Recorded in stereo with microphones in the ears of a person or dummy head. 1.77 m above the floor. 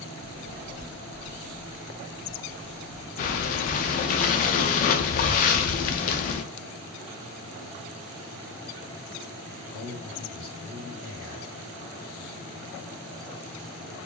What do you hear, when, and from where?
0.1 s a child speaking: 35° left (ahead or behind), 0.9 m; by 3.1 s 60° left (ahead or behind), 2 m
3.2 s breathing: 45° left (ahead or behind), 0.6 m
9.7 s a man speaking: 80° left, 2.0 m